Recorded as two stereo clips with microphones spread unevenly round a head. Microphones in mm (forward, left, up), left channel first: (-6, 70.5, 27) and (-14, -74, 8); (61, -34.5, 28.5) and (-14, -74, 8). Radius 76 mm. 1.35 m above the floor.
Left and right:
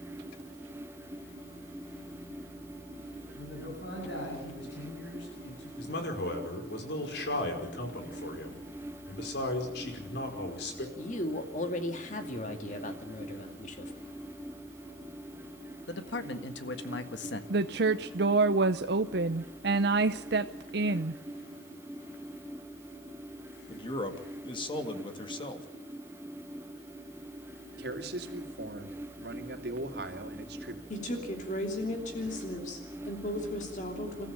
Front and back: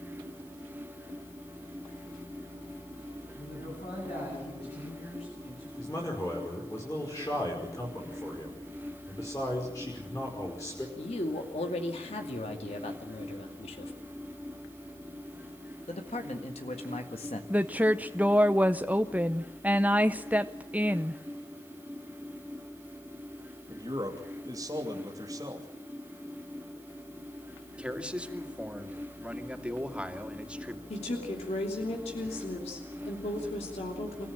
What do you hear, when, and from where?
3.4 s a man speaking: 60° left, 9.5 m; by 5.7 s 70° left, 9.5 m
5.8 s a man speaking: 100° left, 5 m
11.0 s a woman speaking: 45° left, 2.5 m
15.9 s a man speaking: 70° left, 1.8 m
17.5 s a woman speaking: 80° right, 0.7 m
23.7 s a man speaking: 145° left, 3 m
27.8 s a man speaking: 75° right, 2.5 m
30.9 s a woman speaking: 45° left, 3 m